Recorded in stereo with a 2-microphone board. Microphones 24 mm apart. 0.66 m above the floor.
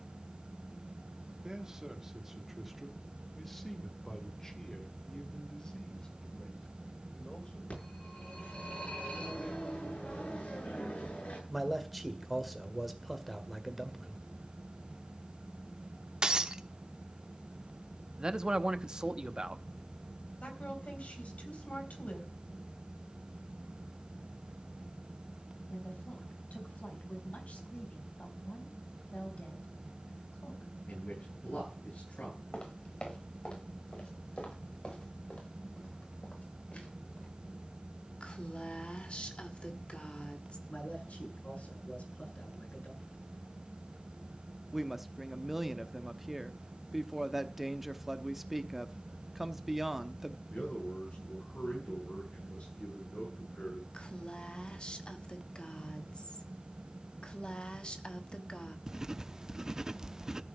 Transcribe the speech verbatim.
"Fair sir," said Sir Tristram, "meseemeth by the cheer ye have been diseased of late." "No, sir." My left cheek also was puffed out like a dumpling. "That is what I want to consult you about." "That girl thinks she's too smart to live." When the cloak took flight with much screaming, but one fell dead. Cloak, in which bluff is trump. Clash of the gods. My left cheek also was puffed out like a dumpling. "We must bring a million of them up here before that danger flood we speak of comes beyond the..." The other words were hurried over and must give no comparative. Clash of the gods. Clash of the gods.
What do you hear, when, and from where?
1.4 s a man speaking: 30° right (ahead or behind), 1.7 m; by 7.6 s 40° left (ahead or behind), 3.5 m
7.7 s a phone ringing: 65° left (ahead or behind), 7.5 m
11.5 s a man speaking: 5° right (ahead or behind), 1.9 m
16.2 s breaking glass: 35° right (ahead or behind), 0.8 m
18.2 s a man speaking: 35° right (ahead or behind), 0.9 m
20.4 s a woman speaking: 75° left (ahead or behind), 4 m
25.7 s a woman speaking: 75° left (ahead or behind), 4 m
30.9 s a man speaking: 60° left (ahead or behind), 8.5 m
32.5 s footsteps: 40° left (ahead or behind), 4.5 m; by 37.3 s 55° left (ahead or behind), 6.5 m
38.2 s a woman speaking: 50° left (ahead or behind), 2 m
40.7 s a man speaking: 70° left (ahead or behind), 7.5 m
44.7 s a woman speaking: 10° right (ahead or behind), 0.8 m
50.5 s a man speaking: 80° left, 7.5 m
53.9 s a woman speaking: 45° left (ahead or behind), 1.4 m
58.9 s writing: 20° right (ahead or behind), 0.5 m